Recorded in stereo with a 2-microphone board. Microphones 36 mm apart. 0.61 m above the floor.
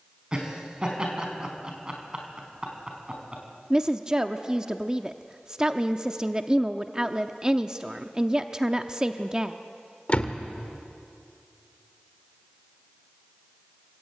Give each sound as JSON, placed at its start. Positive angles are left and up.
{"t": 0.3, "sound": "laughter", "side_deg": -25, "distance_m": 4.5}
{"t": 3.7, "sound": "a woman speaking", "side_deg": -20, "distance_m": 0.8}
{"t": 10.1, "sound": "a door slam", "side_deg": 35, "distance_m": 1.7}